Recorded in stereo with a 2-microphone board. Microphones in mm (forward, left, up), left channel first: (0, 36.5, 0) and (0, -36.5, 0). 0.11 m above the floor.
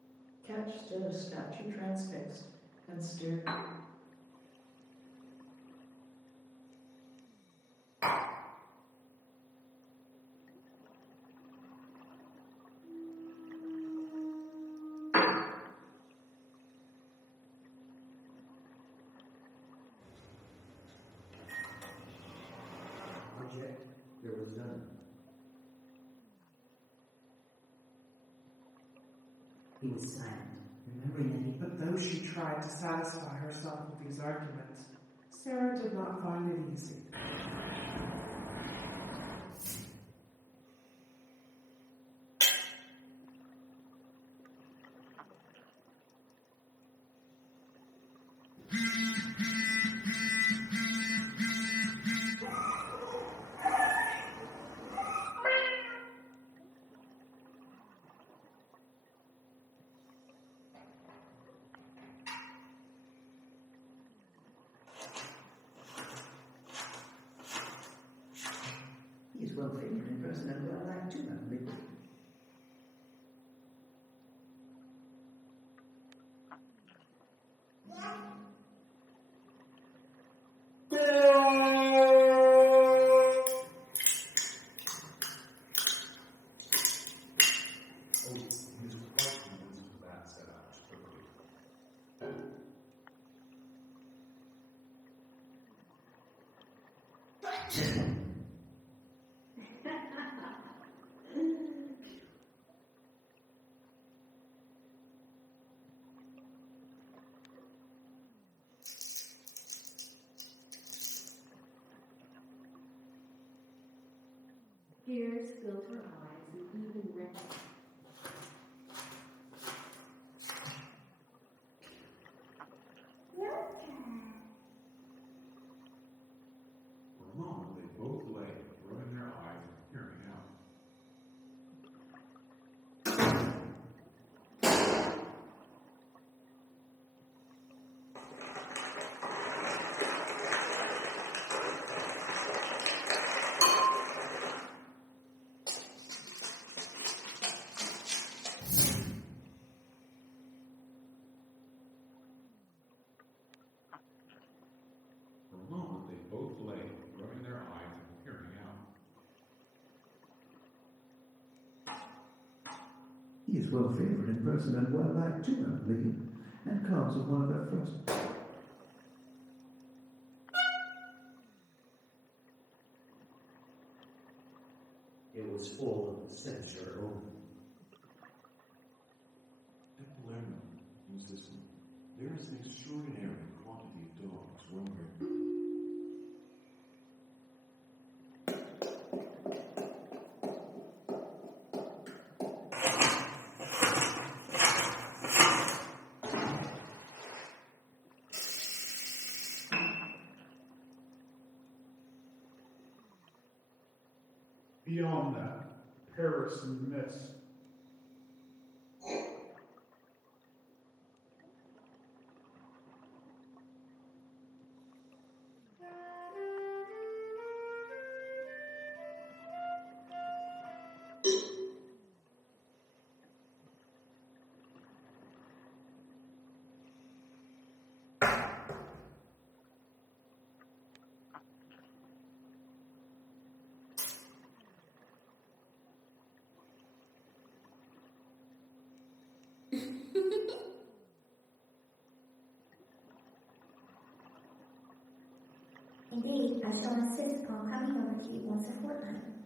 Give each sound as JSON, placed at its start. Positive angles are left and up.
{"t": 0.4, "sound": "a woman speaking", "side_deg": -30, "distance_m": 1.5}
{"t": 3.5, "sound": "a piano", "side_deg": -10, "distance_m": 1.4}
{"t": 8.0, "sound": "tapping", "side_deg": -30, "distance_m": 1.5}
{"t": 12.8, "sound": "a clunk", "side_deg": -20, "distance_m": 1.6}
{"t": 15.1, "sound": "a piano", "side_deg": 30, "distance_m": 1.6}
{"t": 20.0, "sound": "a microwave", "side_deg": -5, "distance_m": 1.3}
{"t": 23.3, "sound": "a man speaking", "side_deg": -20, "distance_m": 1.5}
{"t": 29.8, "sound": "a man speaking", "side_deg": 35, "distance_m": 1.6}
{"t": 31.6, "sound": "a woman speaking", "side_deg": 40, "distance_m": 1.5}
{"t": 37.1, "sound": "a bird", "side_deg": 30, "distance_m": 0.7}
{"t": 39.5, "sound": "a whoosh", "side_deg": 10, "distance_m": 2.0}
{"t": 42.4, "sound": "breaking glass", "side_deg": 55, "distance_m": 1.4}
{"t": 48.6, "sound": "a phone buzzing", "side_deg": 25, "distance_m": 1.9}
{"t": 52.4, "sound": "a squeak", "side_deg": -60, "distance_m": 0.9}
{"t": 55.4, "sound": "a cat meowing", "side_deg": 20, "distance_m": 1.5}
{"t": 60.7, "sound": "a squeak", "side_deg": -35, "distance_m": 1.4}
{"t": 64.9, "sound": "scissors", "side_deg": -10, "distance_m": 0.9}
{"t": 69.3, "sound": "a man speaking", "side_deg": -10, "distance_m": 1.4}
{"t": 71.7, "sound": "a snare drum", "side_deg": -15, "distance_m": 0.9}
{"t": 77.8, "sound": "a child speaking", "side_deg": -50, "distance_m": 1.8}
{"t": 80.9, "sound": "a shout", "side_deg": -25, "distance_m": 1.5}
{"t": 83.5, "sound": "crushing", "side_deg": 25, "distance_m": 0.7}
{"t": 88.2, "sound": "a man speaking", "side_deg": -45, "distance_m": 1.8}
{"t": 92.2, "sound": "a piano", "side_deg": 40, "distance_m": 1.8}
{"t": 97.4, "sound": "a sneeze", "side_deg": 0, "distance_m": 1.6}
{"t": 99.6, "sound": "laughter", "side_deg": -25, "distance_m": 1.4}
{"t": 102.0, "sound": "whispering", "side_deg": 20, "distance_m": 1.4}
{"t": 108.8, "sound": "crumpling", "side_deg": 65, "distance_m": 0.5}
{"t": 115.1, "sound": "a woman speaking", "side_deg": 15, "distance_m": 2.0}
{"t": 117.3, "sound": "scissors", "side_deg": 70, "distance_m": 0.6}
{"t": 121.8, "sound": "whispering", "side_deg": -5, "distance_m": 1.6}
{"t": 123.3, "sound": "a child speaking", "side_deg": -35, "distance_m": 0.8}
{"t": 127.2, "sound": "a man speaking", "side_deg": -35, "distance_m": 2.0}
{"t": 133.1, "sound": "a door slam", "side_deg": -15, "distance_m": 0.9}
{"t": 134.6, "sound": "a gunshot", "side_deg": 0, "distance_m": 0.8}
{"t": 138.2, "sound": "a rattle", "side_deg": 40, "distance_m": 0.8}
{"t": 143.6, "sound": "a bell", "side_deg": -50, "distance_m": 0.7}
{"t": 145.7, "sound": "running footsteps", "side_deg": 80, "distance_m": 0.8}
{"t": 148.6, "sound": "a whoosh", "side_deg": 70, "distance_m": 1.0}
{"t": 155.5, "sound": "a man speaking", "side_deg": 15, "distance_m": 1.1}
{"t": 161.9, "sound": "tapping", "side_deg": 20, "distance_m": 0.6}
{"t": 163.5, "sound": "a man speaking", "side_deg": -30, "distance_m": 1.2}
{"t": 168.1, "sound": "a gunshot", "side_deg": -30, "distance_m": 1.7}
{"t": 170.5, "sound": "a violin", "side_deg": -25, "distance_m": 0.6}
{"t": 175.3, "sound": "a man speaking", "side_deg": 35, "distance_m": 1.7}
{"t": 180.0, "sound": "a man speaking", "side_deg": -20, "distance_m": 1.2}
{"t": 185.2, "sound": "a ringtone", "side_deg": -25, "distance_m": 1.0}
{"t": 188.5, "sound": "running footsteps", "side_deg": 40, "distance_m": 0.6}
{"t": 192.7, "sound": "scissors", "side_deg": -35, "distance_m": 0.5}
{"t": 196.2, "sound": "a splash", "side_deg": 25, "distance_m": 1.7}
{"t": 198.3, "sound": "a hiss", "side_deg": -35, "distance_m": 1.6}
{"t": 199.7, "sound": "a piano", "side_deg": -25, "distance_m": 0.6}
{"t": 204.8, "sound": "a man speaking", "side_deg": -25, "distance_m": 1.4}
{"t": 209.0, "sound": "writing", "side_deg": -5, "distance_m": 1.9}
{"t": 215.8, "sound": "a flute", "side_deg": 5, "distance_m": 0.5}
{"t": 221.2, "sound": "a cowbell", "side_deg": 25, "distance_m": 1.5}
{"t": 228.2, "sound": "a door slam", "side_deg": 35, "distance_m": 0.9}
{"t": 234.0, "sound": "a dropped coin", "side_deg": 40, "distance_m": 1.7}
{"t": 239.7, "sound": "a giggle", "side_deg": 0, "distance_m": 0.6}
{"t": 246.1, "sound": "a woman speaking", "side_deg": 30, "distance_m": 1.2}